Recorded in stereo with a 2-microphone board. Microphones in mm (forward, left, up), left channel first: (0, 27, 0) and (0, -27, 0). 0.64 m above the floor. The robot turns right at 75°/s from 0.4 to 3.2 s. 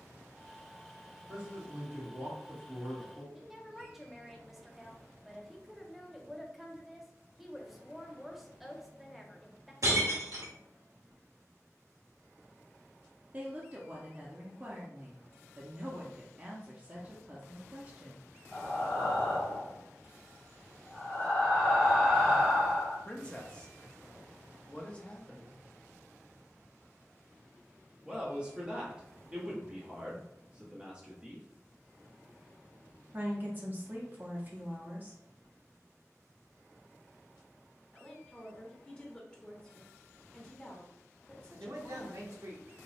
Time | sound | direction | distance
1.3 | a man speaking | 155° right | 1.3 m
3.3 | a woman speaking | centre (ahead or behind) | 0.7 m
9.8 | breaking glass | 70° right (ahead or behind) | 0.9 m
13.3 | a woman speaking | 30° right (ahead or behind) | 0.6 m
18.5 | breathing | 5° right (ahead or behind) | 1.8 m
23.1 | a man speaking | 20° left (ahead or behind) | 0.6 m
28.1 | a man speaking | 20° right (ahead or behind) | 1.0 m
33.1 | a woman speaking | 35° right (ahead or behind) | 0.8 m
37.9 | a woman speaking | 20° left (ahead or behind) | 0.9 m
41.5 | a man speaking | 65° right (ahead or behind) | 1.1 m